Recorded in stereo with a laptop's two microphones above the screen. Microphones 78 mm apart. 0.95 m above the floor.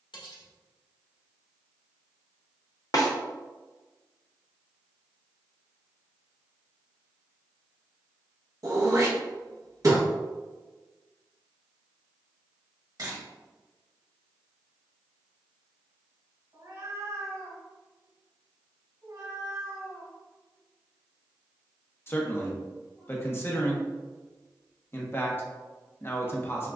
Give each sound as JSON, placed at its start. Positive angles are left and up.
{"t": 0.1, "sound": "cutlery clinking", "side_deg": 85, "distance_m": 1.1}
{"t": 2.9, "sound": "a snare drum", "side_deg": 50, "distance_m": 0.8}
{"t": 8.6, "sound": "throat clearing", "side_deg": -50, "distance_m": 1.1}
{"t": 13.0, "sound": "a camera shutter", "side_deg": -55, "distance_m": 1.6}
{"t": 16.5, "sound": "a cat meowing", "side_deg": -60, "distance_m": 1.9}
{"t": 22.1, "sound": "a man speaking", "side_deg": 30, "distance_m": 1.1}